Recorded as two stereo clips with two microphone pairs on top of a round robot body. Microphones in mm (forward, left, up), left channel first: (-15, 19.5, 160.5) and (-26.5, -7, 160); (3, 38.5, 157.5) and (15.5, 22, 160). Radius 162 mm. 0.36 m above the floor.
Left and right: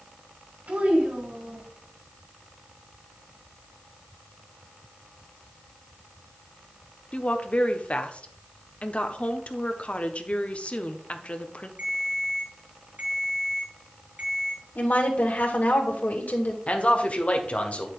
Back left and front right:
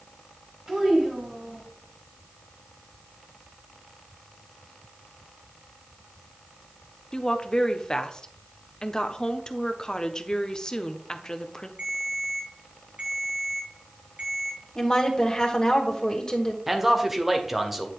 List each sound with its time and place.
0.7 s a child speaking: 100° right, 4 m
7.1 s a woman speaking: 90° left, 1.2 m
11.8 s a ringtone: 80° right, 3.5 m
14.8 s a woman speaking: 80° left, 2.5 m
16.7 s a man speaking: 35° left, 1.8 m